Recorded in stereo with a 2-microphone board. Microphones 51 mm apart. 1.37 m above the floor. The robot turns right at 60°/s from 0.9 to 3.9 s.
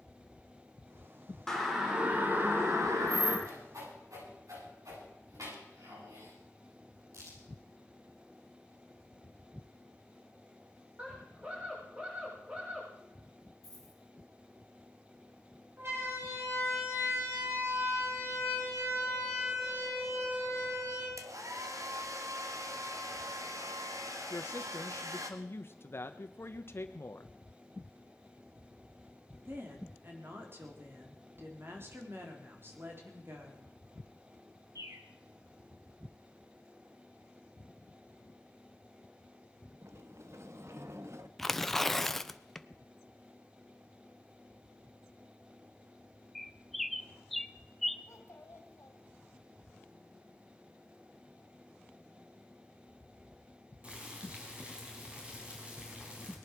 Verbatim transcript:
Your system should become used to that before you take more. Then, and not till then, did Master Meadowmouse let him go.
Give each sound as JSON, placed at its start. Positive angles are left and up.
{"t": 1.5, "sound": "a siren", "side_deg": 10, "distance_m": 3.0}
{"t": 3.5, "sound": "a whoosh", "side_deg": -65, "distance_m": 9.5}
{"t": 7.1, "sound": "a crack", "side_deg": -65, "distance_m": 9.0}
{"t": 11.0, "sound": "a scream", "side_deg": -25, "distance_m": 7.0}
{"t": 13.6, "sound": "a dropped coin", "side_deg": 10, "distance_m": 5.5}
{"t": 15.8, "sound": "a siren", "side_deg": -45, "distance_m": 5.0}
{"t": 21.2, "sound": "a hair dryer", "side_deg": -75, "distance_m": 1.9}
{"t": 24.3, "sound": "a woman speaking", "side_deg": 45, "distance_m": 1.0}
{"t": 29.4, "sound": "a woman speaking", "side_deg": -45, "distance_m": 4.0}
{"t": 34.8, "sound": "a bird", "side_deg": -75, "distance_m": 2.5}
{"t": 39.8, "sound": "a sliding door", "side_deg": -55, "distance_m": 1.0}
{"t": 41.4, "sound": "tearing paper", "side_deg": 5, "distance_m": 0.7}
{"t": 46.4, "sound": "a bird", "side_deg": 0, "distance_m": 0.8}
{"t": 48.0, "sound": "a child speaking", "side_deg": 55, "distance_m": 2.5}
{"t": 53.8, "sound": "boiling", "side_deg": -20, "distance_m": 4.0}